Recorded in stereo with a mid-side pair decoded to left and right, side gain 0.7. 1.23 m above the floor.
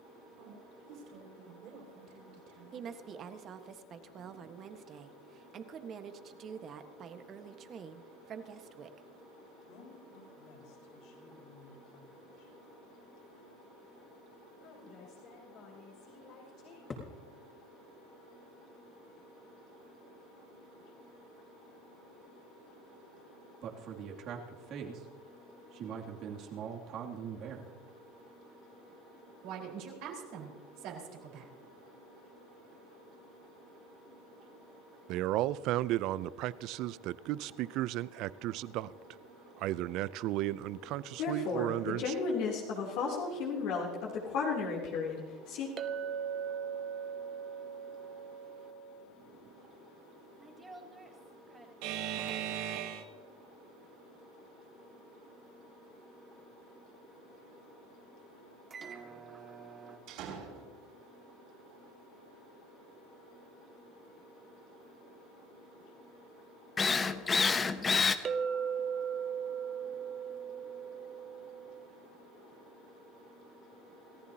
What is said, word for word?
He must be at his office by twelve on Wednesday, and could manage to do that by an early train from Guestwick. But for the attractive face, she might have been a small toddling bear. Why didn't you ask them? Said a stickleback. They are all founded on the practices that good speakers and actors adopt, either naturally and unconsciously Therefore, or under... the genuineness of a fossil human relic of the Quaternary period seems...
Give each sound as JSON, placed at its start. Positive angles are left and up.
{"t": 0.4, "sound": "a woman speaking", "azimuth_deg": -60, "distance_m": 6.0}
{"t": 2.7, "sound": "a woman speaking", "azimuth_deg": -40, "distance_m": 1.5}
{"t": 9.7, "sound": "a woman speaking", "azimuth_deg": 70, "distance_m": 9.0}
{"t": 14.6, "sound": "a woman speaking", "azimuth_deg": 65, "distance_m": 6.0}
{"t": 16.9, "sound": "a thud", "azimuth_deg": 30, "distance_m": 4.0}
{"t": 23.6, "sound": "a man speaking", "azimuth_deg": -50, "distance_m": 3.0}
{"t": 29.4, "sound": "a woman speaking", "azimuth_deg": -65, "distance_m": 4.5}
{"t": 35.1, "sound": "a man speaking", "azimuth_deg": -60, "distance_m": 0.5}
{"t": 41.2, "sound": "a woman speaking", "azimuth_deg": 65, "distance_m": 3.0}
{"t": 45.8, "sound": "a clink", "azimuth_deg": -35, "distance_m": 0.9}
{"t": 50.4, "sound": "a woman speaking", "azimuth_deg": -10, "distance_m": 4.0}
{"t": 51.8, "sound": "a buzzer", "azimuth_deg": -70, "distance_m": 1.4}
{"t": 58.7, "sound": "a microwave", "azimuth_deg": -30, "distance_m": 1.9}
{"t": 60.1, "sound": "a door slam", "azimuth_deg": -65, "distance_m": 6.0}
{"t": 66.8, "sound": "a drill", "azimuth_deg": 25, "distance_m": 1.0}
{"t": 68.2, "sound": "a clink", "azimuth_deg": -30, "distance_m": 0.7}